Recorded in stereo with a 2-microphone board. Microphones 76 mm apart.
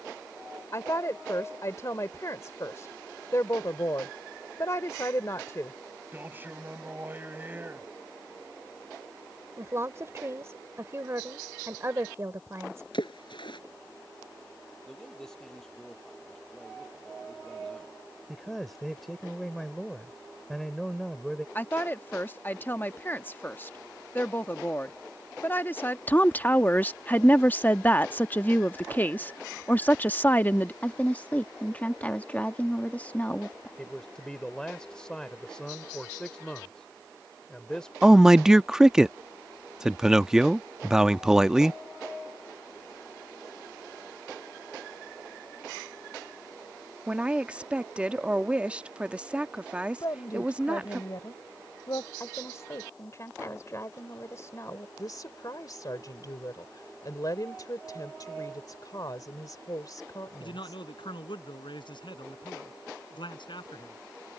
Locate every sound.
0.7 s a woman speaking: 40° left (ahead or behind)
6.1 s a man speaking: 25° right (ahead or behind)
9.6 s a woman speaking: 35° right (ahead or behind)
12.9 s a splash: 85° left
14.9 s a man speaking: 5° left (ahead or behind)
18.3 s a man speaking: centre (ahead or behind)
21.6 s a woman speaking: 25° left (ahead or behind)
26.1 s a woman speaking: 20° left (ahead or behind)
30.8 s a woman speaking: 20° left (ahead or behind)
33.8 s a man speaking: 10° left (ahead or behind)
38.0 s a man speaking: 10° right (ahead or behind)
47.1 s a woman speaking: 15° right (ahead or behind)
50.0 s a woman speaking: 50° left (ahead or behind)
52.2 s a woman speaking: 40° left (ahead or behind)
55.0 s a woman speaking: 50° left (ahead or behind)
60.4 s a man speaking: 80° left